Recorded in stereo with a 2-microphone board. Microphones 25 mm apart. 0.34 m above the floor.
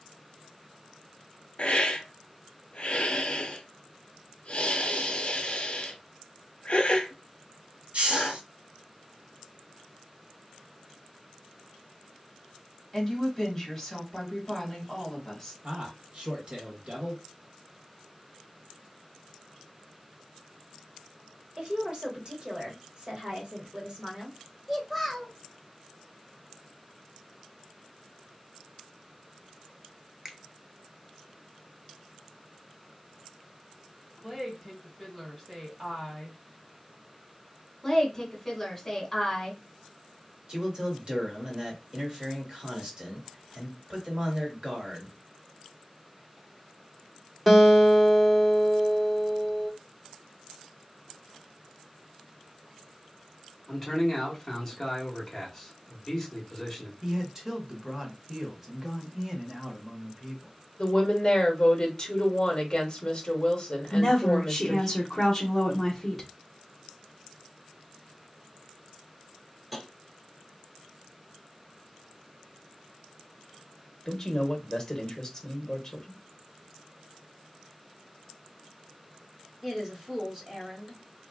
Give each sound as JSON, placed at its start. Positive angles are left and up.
{"t": 1.6, "sound": "a hiss", "side_deg": 55, "distance_m": 0.7}
{"t": 7.9, "sound": "a hiss", "side_deg": -55, "distance_m": 0.8}
{"t": 12.9, "sound": "a woman speaking", "side_deg": 10, "distance_m": 1.5}
{"t": 15.6, "sound": "a man speaking", "side_deg": -45, "distance_m": 1.5}
{"t": 21.6, "sound": "a woman speaking", "side_deg": -40, "distance_m": 1.1}
{"t": 24.7, "sound": "a child speaking", "side_deg": -10, "distance_m": 0.8}
{"t": 30.2, "sound": "a finger snap", "side_deg": -20, "distance_m": 0.7}
{"t": 34.2, "sound": "a woman speaking", "side_deg": -5, "distance_m": 1.6}
{"t": 37.8, "sound": "a woman speaking", "side_deg": 15, "distance_m": 1.6}
{"t": 40.5, "sound": "a man speaking", "side_deg": -35, "distance_m": 1.4}
{"t": 47.5, "sound": "a guitar", "side_deg": -5, "distance_m": 1.5}
{"t": 53.7, "sound": "a man speaking", "side_deg": 5, "distance_m": 1.2}
{"t": 57.0, "sound": "a man speaking", "side_deg": -20, "distance_m": 0.9}
{"t": 60.8, "sound": "a woman speaking", "side_deg": 30, "distance_m": 1.0}
{"t": 63.9, "sound": "a woman speaking", "side_deg": 5, "distance_m": 0.9}
{"t": 69.7, "sound": "tapping", "side_deg": -10, "distance_m": 1.1}
{"t": 74.0, "sound": "a man speaking", "side_deg": 25, "distance_m": 1.1}
{"t": 79.6, "sound": "a woman speaking", "side_deg": -15, "distance_m": 1.2}